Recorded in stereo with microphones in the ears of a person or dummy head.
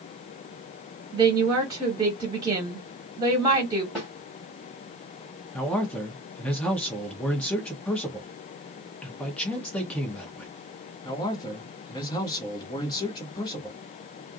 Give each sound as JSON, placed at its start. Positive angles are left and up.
{"t": 1.1, "sound": "a woman speaking", "side_deg": -15, "distance_m": 0.8}
{"t": 4.0, "sound": "a snare drum", "side_deg": 0, "distance_m": 1.3}
{"t": 5.5, "sound": "a man speaking", "side_deg": 10, "distance_m": 0.7}
{"t": 11.0, "sound": "a man speaking", "side_deg": 25, "distance_m": 1.2}